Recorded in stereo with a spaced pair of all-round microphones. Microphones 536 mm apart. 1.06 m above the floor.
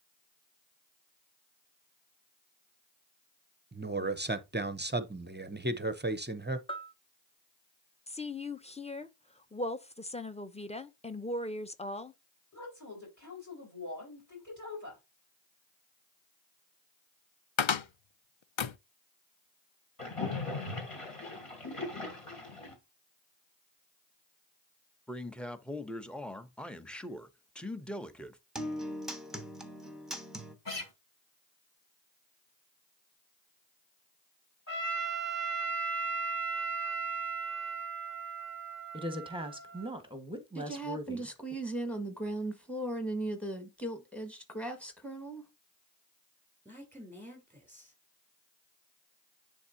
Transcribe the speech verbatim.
Nora sat down suddenly and hid her face in her. See you here, Wulf, the son of Ovida, and warriors all? Let's hold a council of war and think it over. Spring cap holders are, I am sure, too delicate. It is a task not a whit less worthy. Did you happen to squeeze in on the ground floor in any of the gilt-edged graphs, Colonel? Lycananthus.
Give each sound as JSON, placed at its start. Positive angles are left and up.
{"t": 3.7, "sound": "a man speaking", "side_deg": -20, "distance_m": 0.6}
{"t": 6.7, "sound": "a bell", "side_deg": 10, "distance_m": 0.8}
{"t": 8.1, "sound": "a woman speaking", "side_deg": 10, "distance_m": 0.6}
{"t": 12.5, "sound": "a woman speaking", "side_deg": 30, "distance_m": 4.5}
{"t": 17.6, "sound": "a cupboard door", "side_deg": 60, "distance_m": 0.5}
{"t": 20.0, "sound": "a splash", "side_deg": 70, "distance_m": 3.0}
{"t": 25.1, "sound": "a man speaking", "side_deg": 0, "distance_m": 0.7}
{"t": 28.6, "sound": "a guitar", "side_deg": 0, "distance_m": 1.1}
{"t": 30.6, "sound": "a guitar", "side_deg": 35, "distance_m": 2.5}
{"t": 34.7, "sound": "a trumpet", "side_deg": 25, "distance_m": 6.5}
{"t": 38.9, "sound": "a woman speaking", "side_deg": -10, "distance_m": 1.4}
{"t": 40.5, "sound": "a woman speaking", "side_deg": 0, "distance_m": 1.5}
{"t": 46.6, "sound": "a woman speaking", "side_deg": 5, "distance_m": 3.5}